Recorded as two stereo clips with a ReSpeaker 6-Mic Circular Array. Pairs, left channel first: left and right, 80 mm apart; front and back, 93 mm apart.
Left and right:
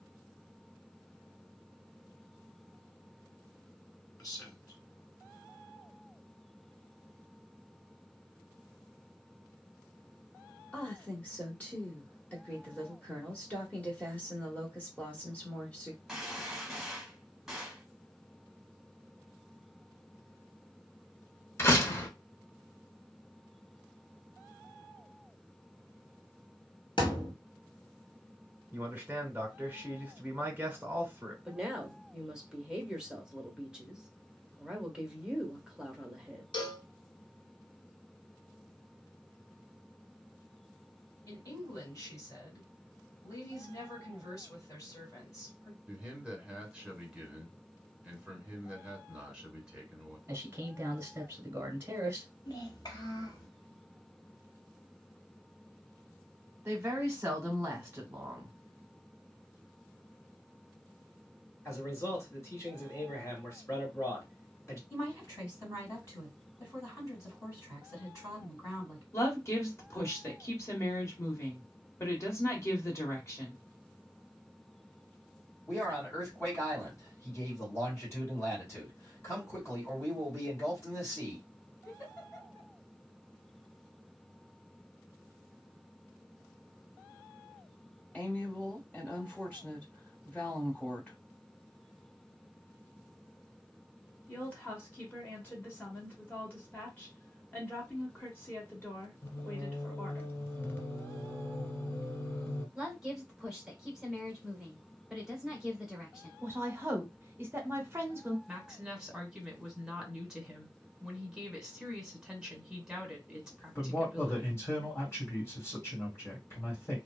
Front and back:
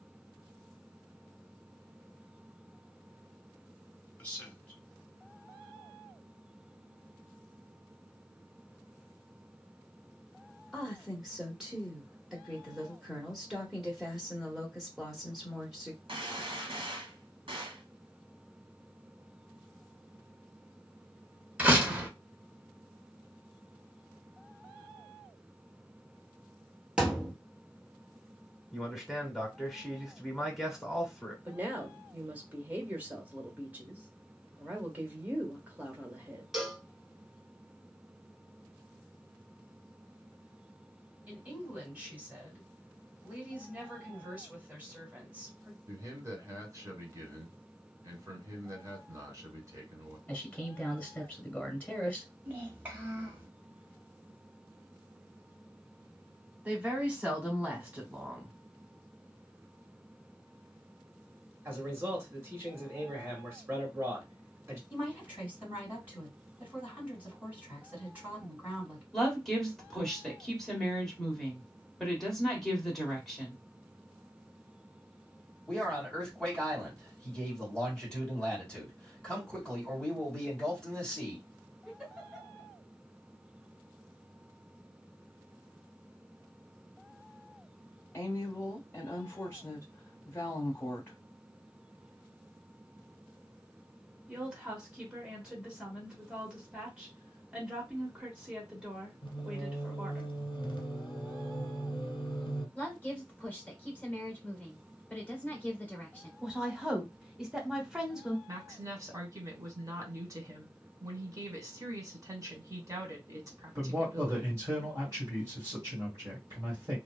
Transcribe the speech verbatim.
Ascent. I think so too, agreed the little colonel, stopping to fasten the locust blossoms more securely. You understand, Doctor, she used to be my guest all through. But now, you must behave yourselves, little beaches, or I will give you a clout on the head. In England, she said, ladies never converse with their servants. To him that hath shall be given, and from him that hath not shall be taken away. As she came down the steps of the garden terrace, they very seldom lasted long. As a result, the teachings of Abraham were spread abroad. You might have traced them right up to it, but for the hundreds of horse tracks that had trodden the ground. Love gives the push that keeps a marriage moving, but it does not give the direction. We are on Earthquake Island. He gave the longitude and latitude. Come quickly, or we will be engulfed in the sea. Amiable and unfortunate Valancourt. The old housekeeper answered the summons with all dispatch, and dropping a curtsy at the door, waited for order. Love gives the push that keeps a marriage moving, but it does not give the direction. What I hope is that my friends will... Maxineff's argument was not new to him. When he gave it serious attention, he doubted its practicability. But what other internal attributes of such an object can I think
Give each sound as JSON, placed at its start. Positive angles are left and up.
{"t": 4.2, "sound": "a man speaking", "azimuth_deg": 70, "distance_m": 1.4}
{"t": 10.7, "sound": "a woman speaking", "azimuth_deg": 100, "distance_m": 1.3}
{"t": 16.1, "sound": "a gunshot", "azimuth_deg": -175, "distance_m": 0.9}
{"t": 21.6, "sound": "a door slam", "azimuth_deg": 115, "distance_m": 0.7}
{"t": 27.0, "sound": "a thud", "azimuth_deg": 100, "distance_m": 1.1}
{"t": 28.7, "sound": "a man speaking", "azimuth_deg": -100, "distance_m": 1.0}
{"t": 31.4, "sound": "a woman speaking", "azimuth_deg": -155, "distance_m": 0.8}
{"t": 36.5, "sound": "a cowbell", "azimuth_deg": 95, "distance_m": 1.0}
{"t": 41.3, "sound": "a woman speaking", "azimuth_deg": 115, "distance_m": 2.0}
{"t": 45.9, "sound": "a man speaking", "azimuth_deg": -160, "distance_m": 1.0}
{"t": 50.3, "sound": "a man speaking", "azimuth_deg": -55, "distance_m": 1.0}
{"t": 52.5, "sound": "a child speaking", "azimuth_deg": 115, "distance_m": 1.3}
{"t": 56.6, "sound": "a woman speaking", "azimuth_deg": -110, "distance_m": 1.0}
{"t": 61.6, "sound": "a man speaking", "azimuth_deg": 125, "distance_m": 1.4}
{"t": 64.9, "sound": "a woman speaking", "azimuth_deg": 115, "distance_m": 2.0}
{"t": 69.1, "sound": "a woman speaking", "azimuth_deg": 85, "distance_m": 1.2}
{"t": 75.7, "sound": "a man speaking", "azimuth_deg": 75, "distance_m": 1.7}
{"t": 81.8, "sound": "a giggle", "azimuth_deg": 100, "distance_m": 1.8}
{"t": 88.1, "sound": "a woman speaking", "azimuth_deg": 45, "distance_m": 1.1}
{"t": 94.3, "sound": "a woman speaking", "azimuth_deg": 110, "distance_m": 1.3}
{"t": 99.2, "sound": "singing", "azimuth_deg": 35, "distance_m": 1.1}
{"t": 102.8, "sound": "a woman speaking", "azimuth_deg": -10, "distance_m": 1.4}
{"t": 106.4, "sound": "a woman speaking", "azimuth_deg": -105, "distance_m": 0.8}
{"t": 108.5, "sound": "a woman speaking", "azimuth_deg": -170, "distance_m": 1.0}
{"t": 113.8, "sound": "a man speaking", "azimuth_deg": 125, "distance_m": 1.8}